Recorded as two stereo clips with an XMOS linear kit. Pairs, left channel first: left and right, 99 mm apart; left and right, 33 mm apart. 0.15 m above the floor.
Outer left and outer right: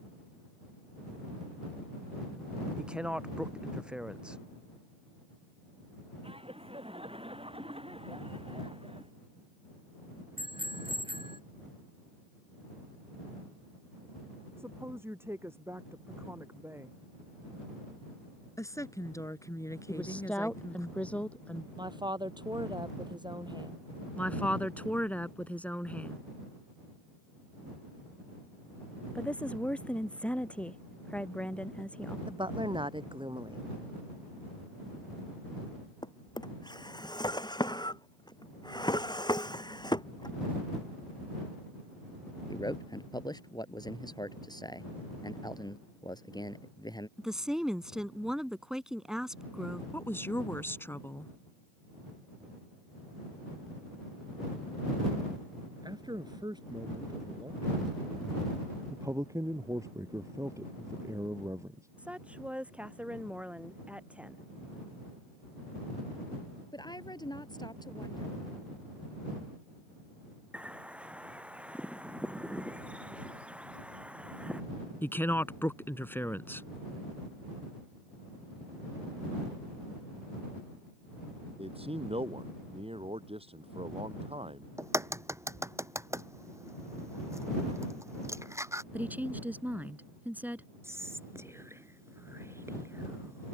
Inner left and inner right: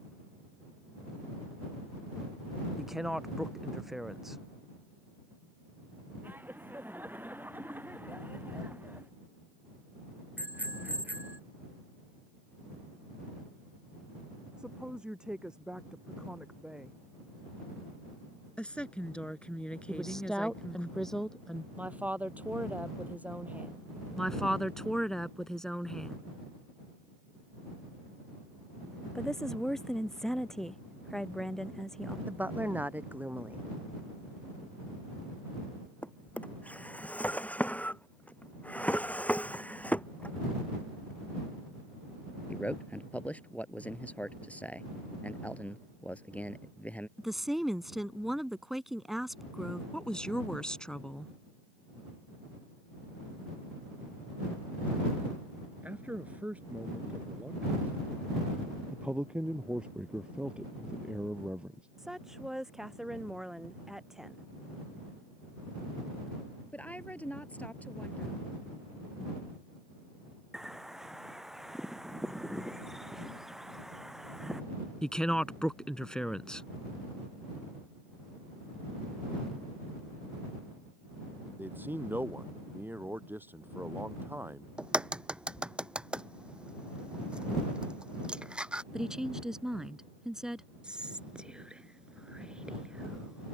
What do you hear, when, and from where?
2.8 s a woman speaking: 10° right (ahead or behind)
6.2 s laughter: 70° right (ahead or behind)
10.4 s a bicycle bell: 55° right (ahead or behind)
14.6 s a woman speaking: 25° right (ahead or behind)
18.6 s a woman speaking: 30° left (ahead or behind)
19.9 s a woman speaking: 10° left (ahead or behind)
21.8 s a woman speaking: 45° right (ahead or behind)
24.2 s a woman speaking: 15° left (ahead or behind)
29.1 s a woman speaking: 10° left (ahead or behind)
32.3 s a woman speaking: 55° right (ahead or behind)
36.0 s a drawer: 45° left (ahead or behind)
42.5 s a man speaking: 45° left (ahead or behind)
47.2 s a woman speaking: 5° right (ahead or behind)
49.9 s a woman speaking: 25° left (ahead or behind)
55.8 s a man speaking: 45° right (ahead or behind)
58.9 s a man speaking: 30° right (ahead or behind)
62.0 s a woman speaking: 15° right (ahead or behind)
66.7 s a woman speaking: 45° left (ahead or behind)
70.5 s a bird: 10° right (ahead or behind)
75.0 s a woman speaking: 20° left (ahead or behind)
81.6 s a man speaking: 75° right (ahead or behind)
84.8 s a crack: 30° right (ahead or behind)
88.9 s a woman speaking: 15° right (ahead or behind)
90.8 s whispering: 25° right (ahead or behind)